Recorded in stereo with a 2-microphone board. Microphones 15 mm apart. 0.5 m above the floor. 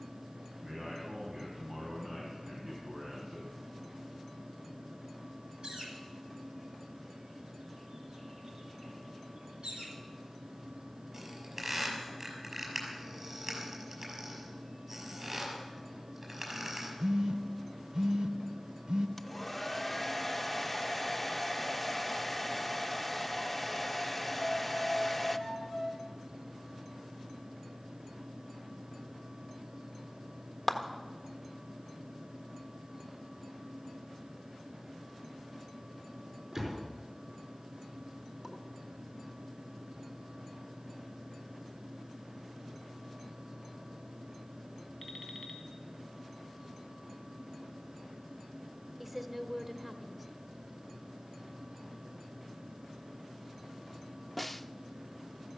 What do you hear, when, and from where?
0.6 s a man speaking: 60° right (ahead or behind), 4 m
5.6 s a bird: 85° right, 4.5 m
11.1 s a squeak: 30° right (ahead or behind), 5.5 m
17.0 s a phone buzzing: 65° right (ahead or behind), 0.7 m
19.2 s a hair dryer: 10° left (ahead or behind), 0.6 m
24.4 s a violin: 5° left (ahead or behind), 6.5 m
30.7 s a clap: 5° left (ahead or behind), 1.4 m
36.5 s a door slam: 45° right (ahead or behind), 5 m
38.4 s a pop: 45° right (ahead or behind), 2.5 m
45.0 s an alarm clock: 10° left (ahead or behind), 2.5 m
49.0 s a woman speaking: 15° right (ahead or behind), 1.6 m
54.4 s a snare drum: 10° left (ahead or behind), 0.5 m